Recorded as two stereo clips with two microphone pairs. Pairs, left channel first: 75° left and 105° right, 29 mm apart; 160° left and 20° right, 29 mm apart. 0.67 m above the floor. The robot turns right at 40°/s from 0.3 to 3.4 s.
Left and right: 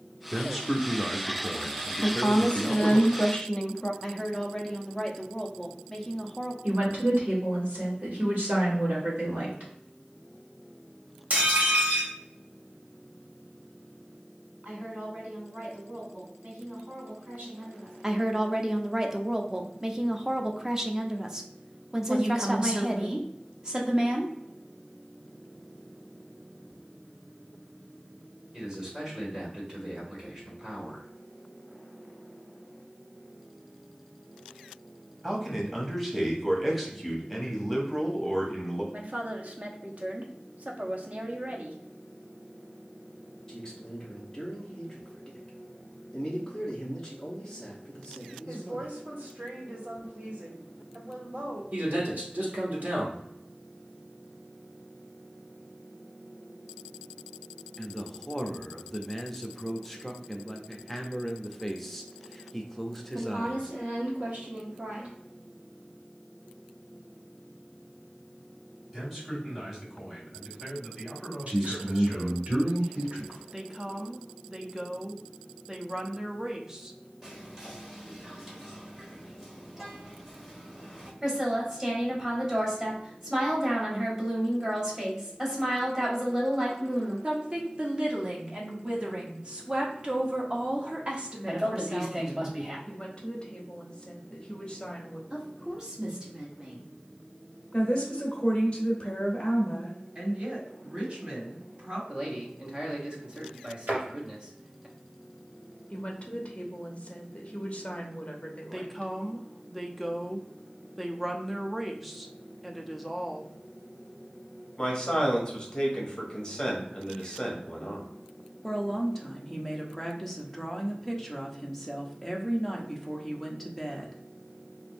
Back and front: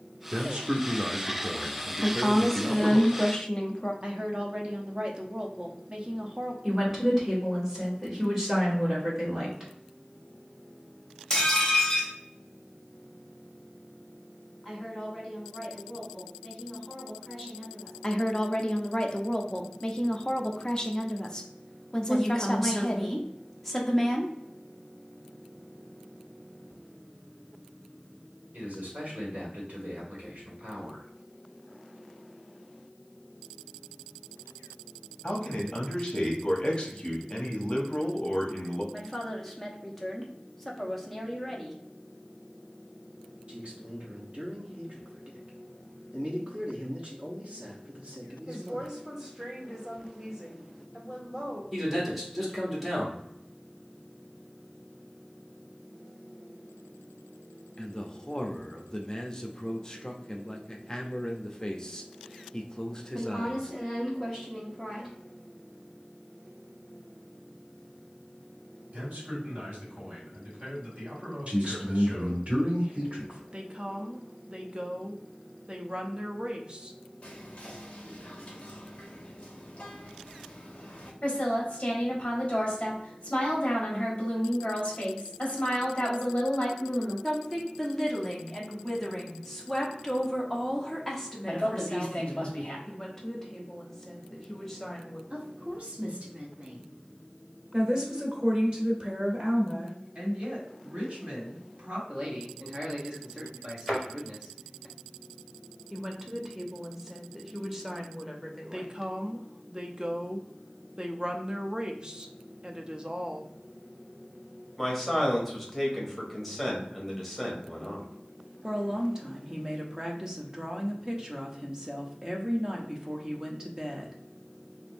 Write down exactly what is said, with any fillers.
Then scrutinize the film. An honest and unquestioning pro- I heard already on the right, the whirlpool, making a horrible... He went to the table and said that he would sign whatever they liked. I heard already on the right, the whirlpool, making a horrible crashing under us. I heard already on the right, the whirlpool, making a horrible crashing under us. When some thrust out my head. Me? Said the man. It is especially adapted to the application of power. How can it undertake or execute any liberal or in... When Father Smet returned, supper was nearly ready. She explained her enduring hatred for Dick, and made it clear to him that she only sat for the sake of his His voice was strained as unpleasing, and went low. He's a dentist, just come to town. And the horror of the man's approach struck him like a hammer in the face. He closed his eyes. An honest and unquestioning pride. Then scrutinized the coin and declared that the uppermost surface showed enduring hatred. They come, they go, they run their race. Priscilla, standing upon the doorstep, smiled down on her blooming girl's face, a smile that was a little like moon. Something belittling and withering swept over all her estimate of herself. These things must be happy. He went to the table and said that he would sign with... Of course, Mister Redmayne. Now this was according to the prayer of Alma. And yet, Richmond, prop the lady, entirely disconcerted by such rudeness. He went to the table and said that he would sign whatever they liked. They come, they go, they run their race, and it is all. My silence was taken for consent, and the descent went on. For a long time, he made a practice of drawing a picture of himself every night before he went to bed.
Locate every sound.
0.3 s a man speaking: 40° right, 0.5 m; by 3.0 s 70° left, 0.5 m
2.0 s a woman speaking: 60° left, 0.7 m; by 3.9 s 115° left, 0.7 m
4.0 s a woman speaking: 5° left, 0.8 m
6.6 s a woman speaking: 95° right, 1.9 m
11.3 s dishes clattering: 120° right, 1.2 m
14.7 s a woman speaking: 105° right, 2 m
18.0 s a woman speaking: 155° right, 0.5 m
22.1 s a woman speaking: 115° right, 0.9 m
28.5 s a man speaking: 25° right, 1.8 m
35.2 s a man speaking: 170° left, 1.1 m
38.9 s a woman speaking: 115° right, 0.9 m
43.5 s a man speaking: 10° left, 0.9 m
48.5 s a woman speaking: 95° right, 1.7 m
51.7 s a man speaking: 105° right, 1.7 m
57.8 s a man speaking: 145° left, 0.6 m
63.1 s a woman speaking: 95° right, 1.0 m
68.9 s a man speaking: 20° right, 2 m
71.5 s a man speaking: 60° right, 1.6 m
73.5 s a woman speaking: 40° right, 0.6 m
77.2 s whispering: 160° right, 1.1 m
81.2 s a woman speaking: 155° right, 1.5 m
87.2 s a woman speaking: 115° right, 1.1 m
91.5 s a man speaking: 155° right, 1.6 m
92.9 s a woman speaking: 90° left, 0.8 m
95.3 s a woman speaking: 40° right, 1.0 m
97.7 s a woman speaking: 30° left, 1.5 m
100.2 s a woman speaking: 55° right, 1.8 m
102.1 s a man speaking: 55° right, 1.3 m
103.9 s a thud: 105° right, 2 m
105.9 s a woman speaking: 45° left, 0.8 m
108.7 s a woman speaking: 15° right, 0.5 m
114.8 s a man speaking: 60° left, 1.2 m
118.6 s a woman speaking: 5° left, 0.8 m